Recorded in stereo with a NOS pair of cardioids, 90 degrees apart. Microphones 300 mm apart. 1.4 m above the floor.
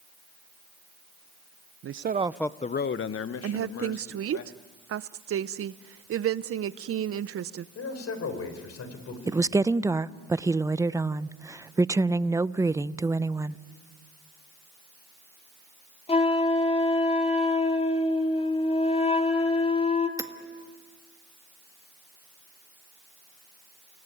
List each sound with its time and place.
1.8 s a man speaking: 55° right, 0.9 m; by 4.4 s 65° left, 3 m
3.4 s a woman speaking: 50° right, 0.9 m
7.8 s a man speaking: 55° left, 5 m
9.3 s a woman speaking: 10° right, 0.7 m
16.1 s a flute: 20° left, 2.5 m
20.2 s hammering: 10° right, 1.7 m